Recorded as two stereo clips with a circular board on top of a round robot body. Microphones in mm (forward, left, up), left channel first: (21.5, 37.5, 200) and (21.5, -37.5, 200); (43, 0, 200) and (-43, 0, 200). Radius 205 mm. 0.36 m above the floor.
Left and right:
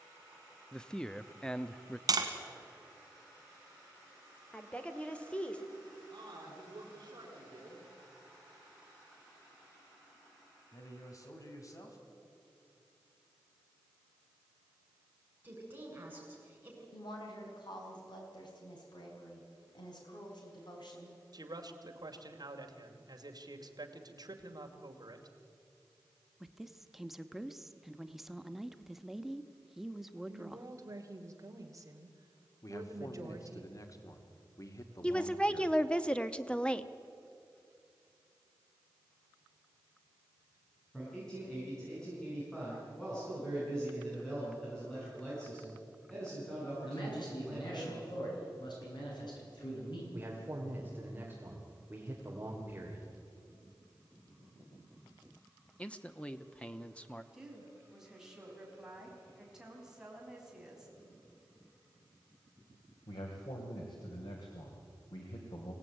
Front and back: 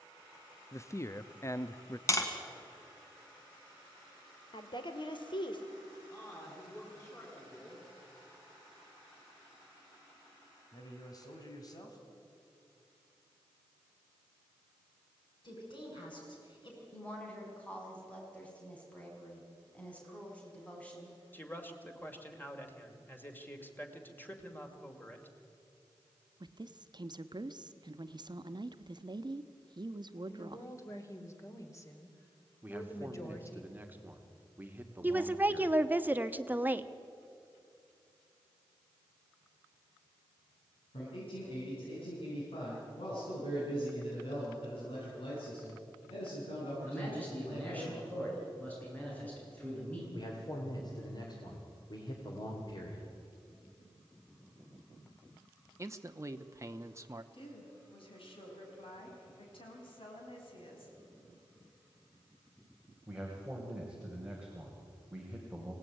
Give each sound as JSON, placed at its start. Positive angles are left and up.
{"t": 0.7, "sound": "a man speaking", "azimuth_deg": 15, "distance_m": 0.9}
{"t": 2.1, "sound": "tapping", "azimuth_deg": -55, "distance_m": 1.9}
{"t": 4.5, "sound": "a woman speaking", "azimuth_deg": 15, "distance_m": 2.5}
{"t": 6.1, "sound": "a man speaking", "azimuth_deg": -60, "distance_m": 5.5}
{"t": 10.7, "sound": "a man speaking", "azimuth_deg": 45, "distance_m": 3.5}
{"t": 15.4, "sound": "a woman speaking", "azimuth_deg": -25, "distance_m": 7.0}
{"t": 16.9, "sound": "a woman speaking", "azimuth_deg": 75, "distance_m": 5.5}
{"t": 21.3, "sound": "a man speaking", "azimuth_deg": -65, "distance_m": 2.5}
{"t": 26.4, "sound": "a woman speaking", "azimuth_deg": -175, "distance_m": 1.2}
{"t": 30.3, "sound": "a woman speaking", "azimuth_deg": -50, "distance_m": 2.5}
{"t": 32.6, "sound": "a man speaking", "azimuth_deg": 115, "distance_m": 2.0}
{"t": 35.0, "sound": "a woman speaking", "azimuth_deg": 145, "distance_m": 1.1}
{"t": 40.9, "sound": "a man speaking", "azimuth_deg": 10, "distance_m": 6.0}
{"t": 46.8, "sound": "a man speaking", "azimuth_deg": 75, "distance_m": 9.0}
{"t": 50.1, "sound": "a man speaking", "azimuth_deg": -30, "distance_m": 3.0}
{"t": 55.8, "sound": "a man speaking", "azimuth_deg": 155, "distance_m": 1.1}
{"t": 57.3, "sound": "a woman speaking", "azimuth_deg": -10, "distance_m": 5.5}
{"t": 63.1, "sound": "a man speaking", "azimuth_deg": 100, "distance_m": 3.0}